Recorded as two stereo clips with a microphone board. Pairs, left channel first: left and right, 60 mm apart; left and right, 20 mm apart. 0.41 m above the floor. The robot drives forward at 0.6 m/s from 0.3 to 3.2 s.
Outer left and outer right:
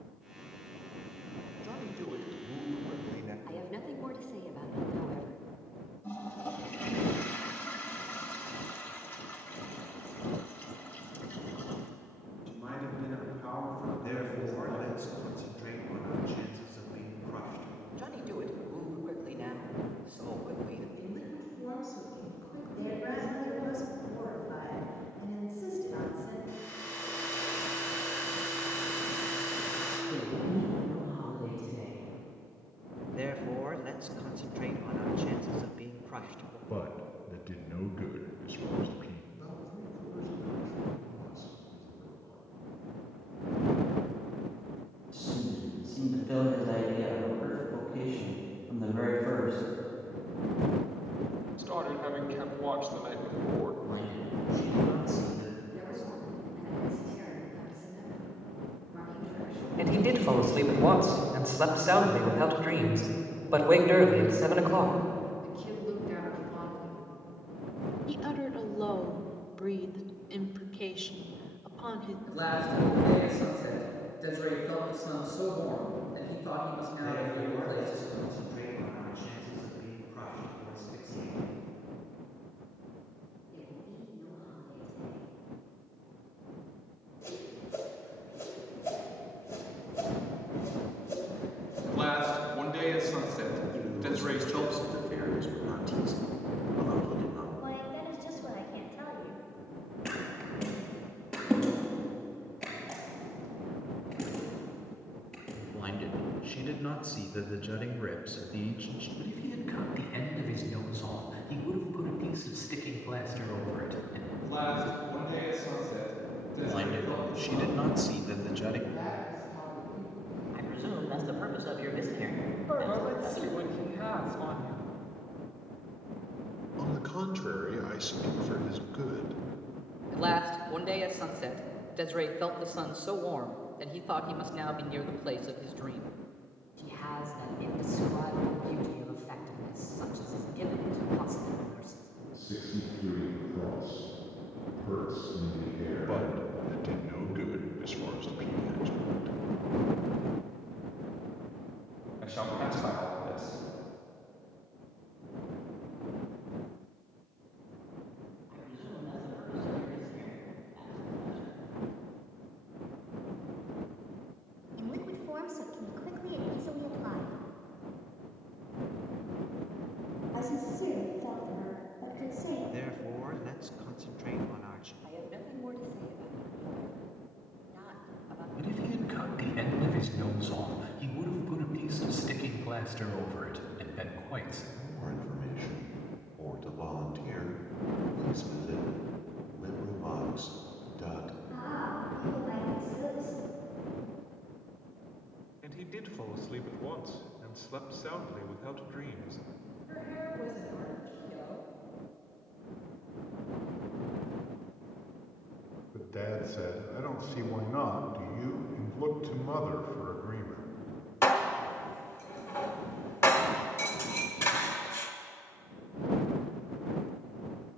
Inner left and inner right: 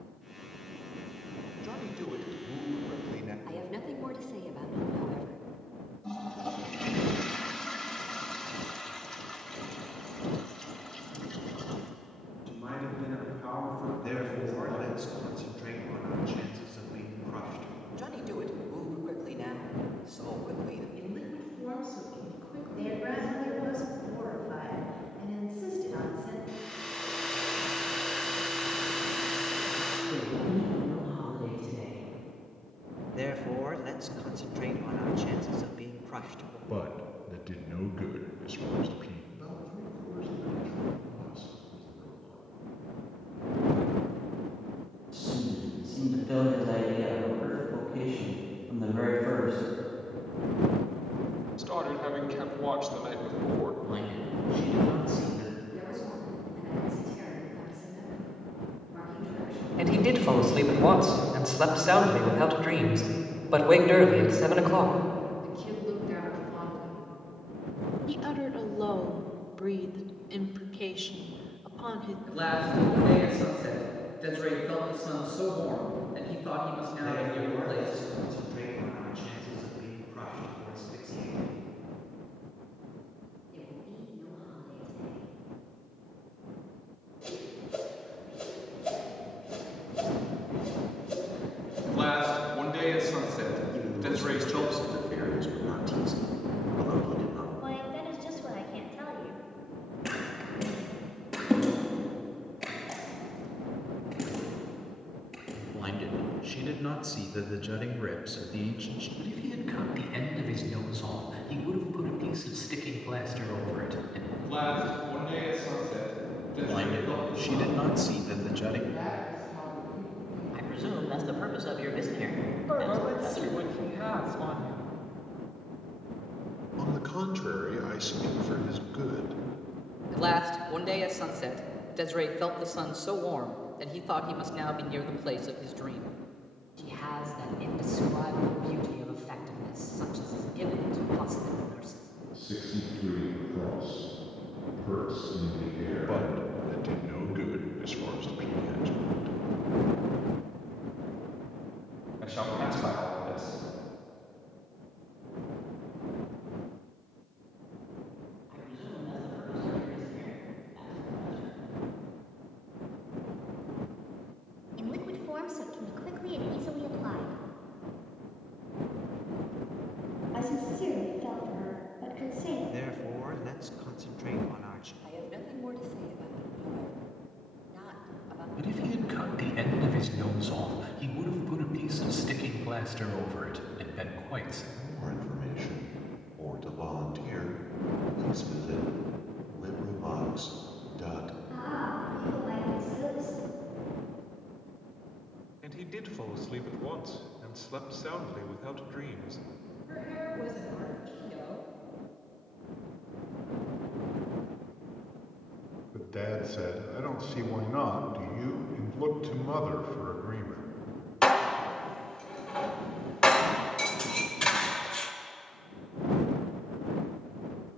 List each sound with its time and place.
1.6 s a man speaking: 45° right (ahead or behind), 1.8 m; by 3.4 s 50° right (ahead or behind), 1.7 m
3.5 s a woman speaking: 25° left (ahead or behind), 1.2 m
6.0 s a toilet flushing: 40° left (ahead or behind), 1.3 m
12.5 s a man speaking: 5° left (ahead or behind), 5 m
14.0 s a man speaking: 45° left (ahead or behind), 3.5 m
17.9 s a man speaking: 25° right (ahead or behind), 1.9 m
20.9 s a woman speaking: 80° left, 6 m
22.7 s a woman speaking: 65° left (ahead or behind), 4.5 m
26.5 s a hair dryer: 50° left (ahead or behind), 3 m
30.1 s a woman speaking: 75° left (ahead or behind), 5 m
33.1 s a man speaking: 25° right (ahead or behind), 1.0 m
36.7 s a man speaking: 45° left (ahead or behind), 1.2 m
39.3 s a man speaking: 70° left (ahead or behind), 5 m
45.1 s a man speaking: 20° left (ahead or behind), 2.5 m
51.6 s a man speaking: 30° right (ahead or behind), 1.8 m
53.8 s a man speaking: 70° left (ahead or behind), 4 m
55.6 s a woman speaking: 5° left (ahead or behind), 5.5 m
59.8 s a man speaking: 40° right (ahead or behind), 1.9 m
65.4 s a woman speaking: centre (ahead or behind), 4.5 m
68.1 s a woman speaking: 15° left (ahead or behind), 0.9 m
72.3 s a man speaking: 75° left (ahead or behind), 5 m
77.0 s a man speaking: 50° left (ahead or behind), 4 m
83.5 s a woman speaking: 55° left (ahead or behind), 4 m
87.2 s a whoosh: 55° left (ahead or behind), 2.5 m
91.9 s a man speaking: 5° right (ahead or behind), 2.5 m
93.7 s a man speaking: 5° right (ahead or behind), 3 m
97.6 s a woman speaking: 60° left (ahead or behind), 2.5 m
100.0 s a thud: 15° left (ahead or behind), 4.5 m
105.7 s a man speaking: 25° left (ahead or behind), 1.6 m
109.2 s a man speaking: 40° left (ahead or behind), 3 m
114.4 s a man speaking: 70° left (ahead or behind), 4 m
116.7 s a man speaking: 5° left (ahead or behind), 1.6 m
118.9 s a woman speaking: 75° left (ahead or behind), 3 m
120.5 s a man speaking: 40° right (ahead or behind), 1.5 m
122.7 s a man speaking: 25° left (ahead or behind), 2.0 m
126.8 s a man speaking: 5° right (ahead or behind), 1.3 m
130.1 s a man speaking: 20° right (ahead or behind), 0.9 m
136.8 s a man speaking: 45° left (ahead or behind), 2.5 m
142.3 s a man speaking: 65° left (ahead or behind), 3 m
146.1 s a man speaking: 10° left (ahead or behind), 2.5 m
152.2 s a man speaking: 15° left (ahead or behind), 2 m
158.5 s a man speaking: 20° right (ahead or behind), 3.5 m
164.8 s a woman speaking: 45° right (ahead or behind), 1.3 m
170.3 s a woman speaking: 70° left (ahead or behind), 3.5 m
172.7 s a man speaking: 15° right (ahead or behind), 0.8 m
175.0 s a woman speaking: 30° right (ahead or behind), 2 m
178.6 s a man speaking: 30° left (ahead or behind), 2.0 m
184.8 s a man speaking: 30° left (ahead or behind), 2 m
191.5 s a woman speaking: 40° left (ahead or behind), 6 m
195.6 s a man speaking: 35° left (ahead or behind), 1.1 m
199.9 s a woman speaking: 45° left (ahead or behind), 1.8 m
205.9 s a man speaking: 50° left (ahead or behind), 1.7 m
211.2 s dishes clattering: 50° left (ahead or behind), 1.1 m